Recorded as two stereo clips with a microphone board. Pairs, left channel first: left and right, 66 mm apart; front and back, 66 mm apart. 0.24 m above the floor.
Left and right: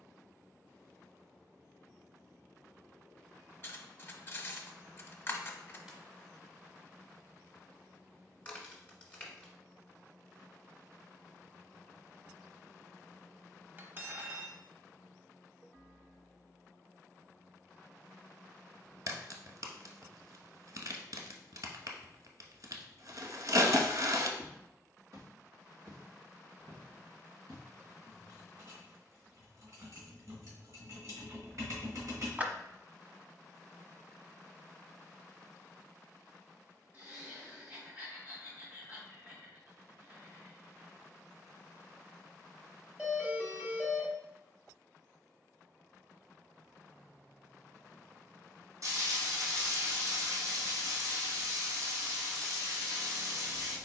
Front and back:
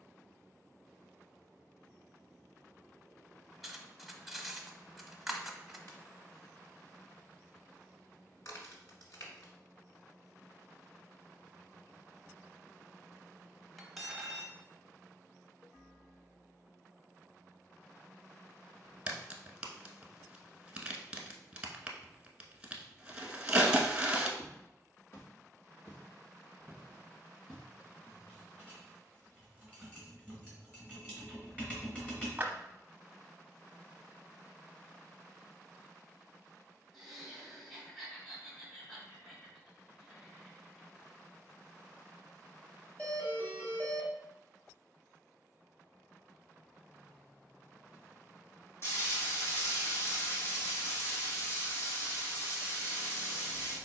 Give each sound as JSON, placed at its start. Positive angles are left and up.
{"t": 3.6, "sound": "cutlery clinking", "azimuth_deg": 90, "distance_m": 0.6}
{"t": 5.9, "sound": "a ringtone", "azimuth_deg": -5, "distance_m": 1.6}
{"t": 8.4, "sound": "a crack", "azimuth_deg": 25, "distance_m": 1.6}
{"t": 13.8, "sound": "cutlery clinking", "azimuth_deg": -90, "distance_m": 0.6}
{"t": 19.1, "sound": "a crack", "azimuth_deg": -105, "distance_m": 0.8}
{"t": 24.4, "sound": "footsteps", "azimuth_deg": -35, "distance_m": 1.7}
{"t": 28.1, "sound": "a rattle", "azimuth_deg": -70, "distance_m": 2.0}
{"t": 32.4, "sound": "a clap", "azimuth_deg": -130, "distance_m": 0.9}
{"t": 36.9, "sound": "laughter", "azimuth_deg": -90, "distance_m": 1.6}
{"t": 43.0, "sound": "a doorbell", "azimuth_deg": -30, "distance_m": 1.5}
{"t": 48.8, "sound": "frying", "azimuth_deg": -50, "distance_m": 2.0}